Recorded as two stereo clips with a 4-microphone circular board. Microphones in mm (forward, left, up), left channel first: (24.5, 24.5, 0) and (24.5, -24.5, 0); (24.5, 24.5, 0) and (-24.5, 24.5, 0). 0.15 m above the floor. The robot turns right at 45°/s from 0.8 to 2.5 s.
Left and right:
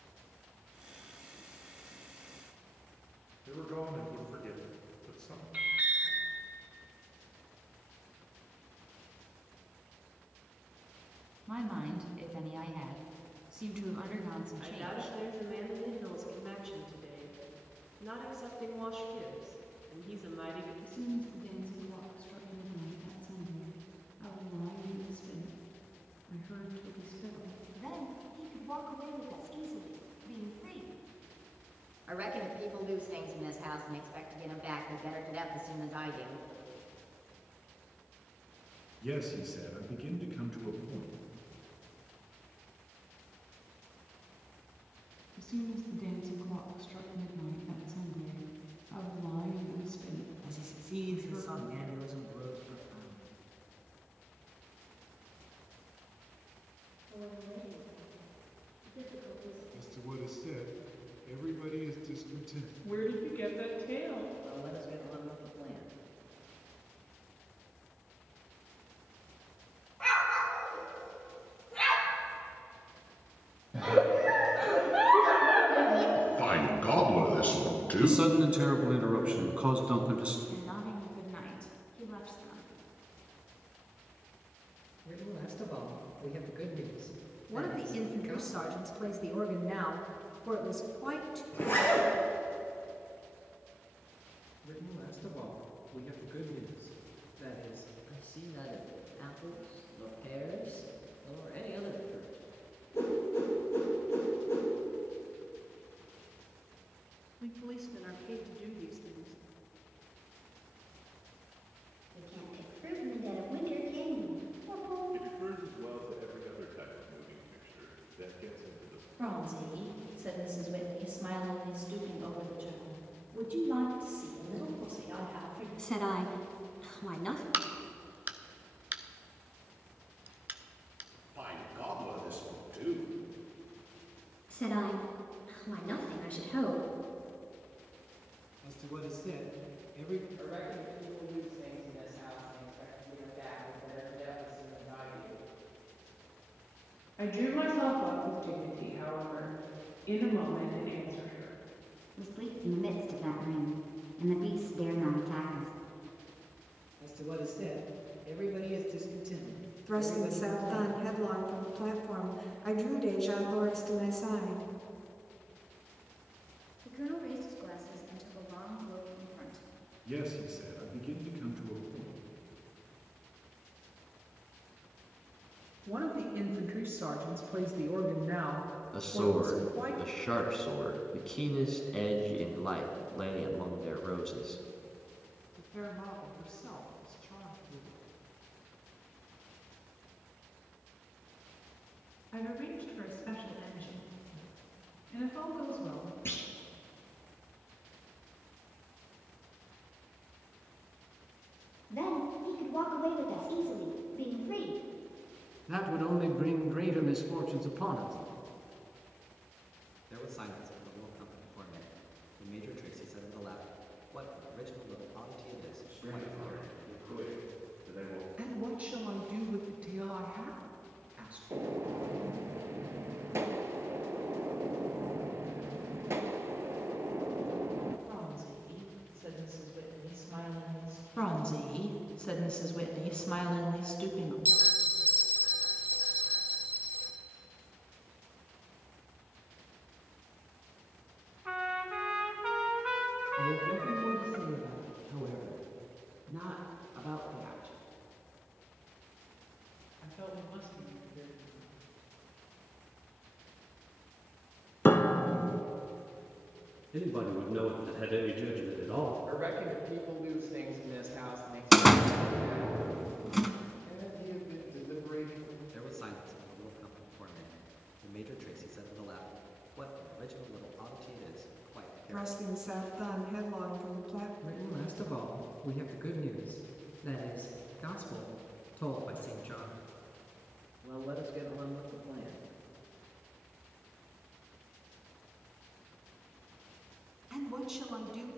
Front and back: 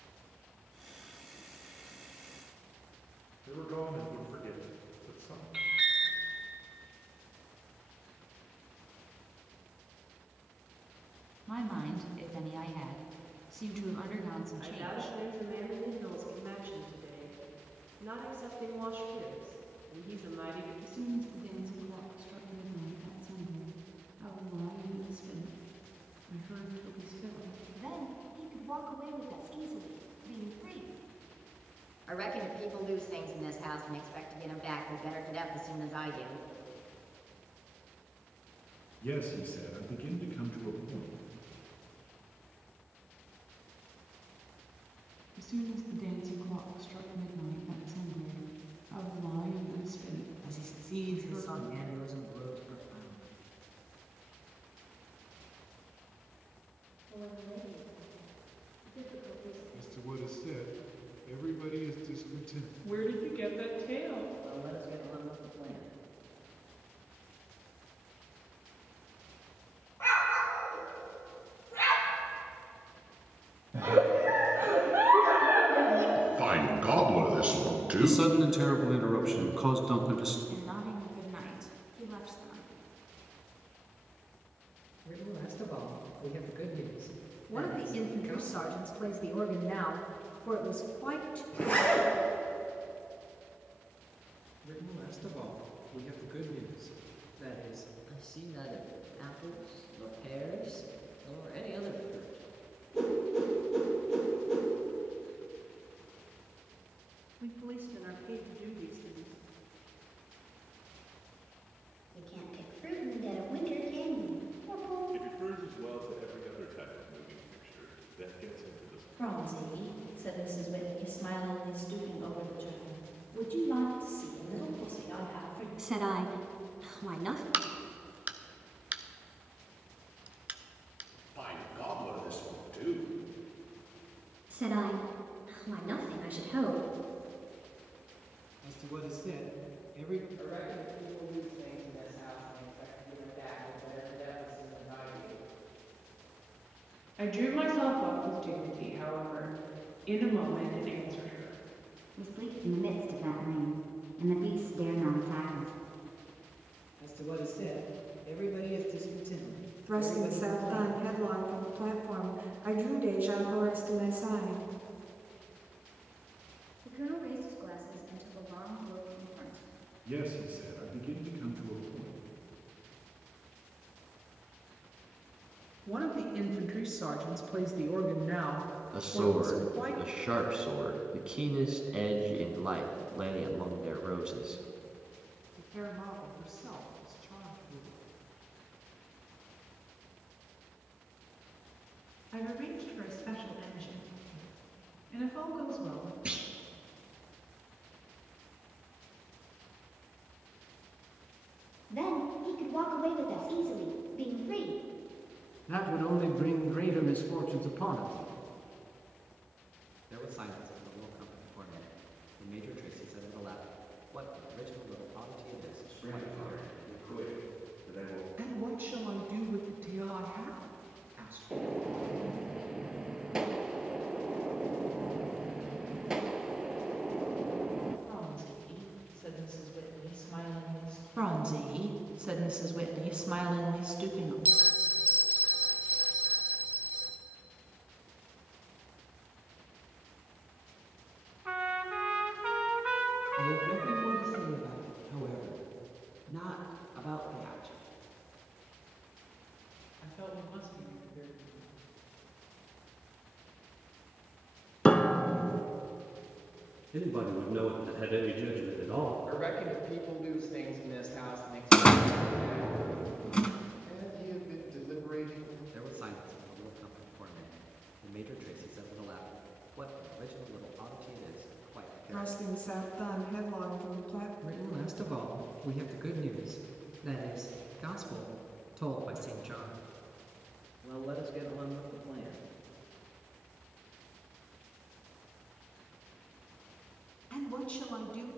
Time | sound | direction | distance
3.5 | a man speaking | 20° left | 2 m
5.5 | an alarm | 115° right | 1.1 m
11.5 | a woman speaking | 70° right | 1.1 m
14.6 | a woman speaking | 160° right | 2 m
20.8 | a woman speaking | 135° left | 1.6 m
27.8 | a woman speaking | 170° left | 1.6 m
32.1 | a woman speaking | 55° right | 1.4 m
39.0 | a man speaking | 5° right | 1.9 m
45.4 | a woman speaking | 75° left | 1.2 m
50.4 | a man speaking | 40° right | 1.5 m
57.1 | a woman speaking | 60° right | 3.5 m
59.7 | a man speaking | 20° right | 1.3 m
62.8 | a woman speaking | 50° left | 3 m
64.4 | a man speaking | 165° left | 3 m
70.0 | an explosion | 15° left | 1.5 m
73.7 | a giggle | 170° right | 1.5 m
76.2 | a man speaking | 130° left | 1.7 m
78.0 | a man speaking | 100° right | 1.2 m
80.5 | a woman speaking | 120° left | 1.5 m
85.0 | a man speaking | 25° left | 2.5 m
87.5 | a woman speaking | 10° left | 1.4 m
91.5 | a zipper | 50° left | 2 m
94.6 | a man speaking | 85° left | 2.5 m
98.1 | a man speaking | 65° left | 1.6 m
102.9 | a whoosh | 85° left | 3.5 m
107.4 | a woman speaking | 175° right | 1.5 m
112.1 | a woman speaking | 70° right | 3.5 m
115.1 | a man speaking | 85° right | 3 m
119.2 | a woman speaking | 40° right | 3.5 m
125.8 | a woman speaking | 125° left | 1.0 m
127.5 | a crack | 130° right | 0.5 m
131.1 | a man speaking | 50° right | 3.5 m
134.5 | a woman speaking | 140° left | 2.5 m
138.6 | a man speaking | 135° left | 1.5 m
140.4 | a woman speaking | 10° right | 4 m
147.2 | a woman speaking | 85° left | 4 m
152.2 | a woman speaking | 175° right | 1.8 m
157.0 | a man speaking | 25° right | 3 m
159.9 | a woman speaking | 170° left | 2.0 m
166.8 | a woman speaking | 170° left | 2.5 m
170.1 | a man speaking | 160° right | 2 m
175.9 | a woman speaking | 100° right | 1.9 m
178.9 | a man speaking | 150° left | 1.0 m
185.6 | a woman speaking | 110° left | 1.3 m
192.3 | a woman speaking | 65° left | 2 m
196.2 | a clunk | 115° left | 1.1 m
201.9 | a woman speaking | 60° left | 2.5 m
205.7 | a man speaking | 15° right | 1.4 m
210.1 | a man speaking | 160° left | 1.5 m
215.9 | a man speaking | 50° right | 4 m
218.4 | a woman speaking | 150° right | 2 m
221.5 | a gunshot | 105° right | 0.6 m
228.1 | a woman speaking | 60° right | 3.5 m
231.2 | a woman speaking | 135° left | 1.3 m
234.4 | a bell | 125° right | 0.8 m
241.4 | a trumpet | 145° right | 1.0 m
243.4 | a woman speaking | 85° right | 1.4 m
250.0 | a woman speaking | 40° left | 3 m
254.8 | a piano | 60° left | 0.5 m
256.9 | a man speaking | 150° right | 1.5 m
259.3 | a woman speaking | 60° right | 2.5 m
261.7 | a door slam | 5° left | 0.7 m
263.9 | a man speaking | 75° left | 3.5 m
265.7 | a man speaking | 165° left | 1.4 m
272.1 | a woman speaking | 20° right | 1.9 m
274.4 | a man speaking | 110° left | 1.3 m
280.8 | a man speaking | 90° right | 3 m
287.3 | a woman speaking | 15° right | 1.5 m